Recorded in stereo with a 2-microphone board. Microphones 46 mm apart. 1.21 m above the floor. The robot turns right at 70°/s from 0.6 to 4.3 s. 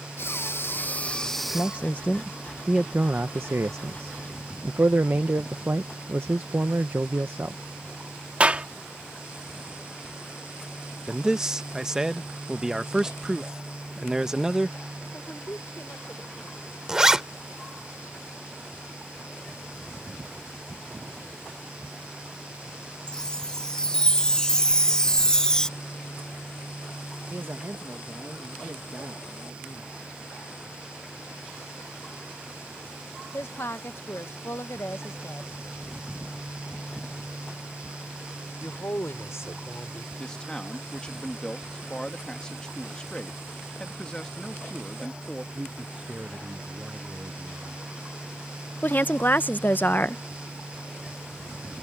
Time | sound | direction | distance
0.2 | breathing | 120° left | ?
1.5 | a man speaking | 110° left | ?
8.4 | a clap | 30° right (ahead or behind) | ?
11.1 | a man speaking | 15° right (ahead or behind) | ?
15.1 | a woman speaking | 70° left (ahead or behind) | ?
16.9 | a zipper | 15° right (ahead or behind) | ?
23.1 | a chime | 15° left (ahead or behind) | ?
27.3 | a man speaking | 50° right (ahead or behind) | ?
33.3 | a woman speaking | 65° left (ahead or behind) | ?
38.6 | a woman speaking | 80° left | ?
40.2 | a man speaking | 15° left (ahead or behind) | ?
45.5 | a man speaking | 30° right (ahead or behind) | ?
48.8 | a woman speaking | 45° left (ahead or behind) | ?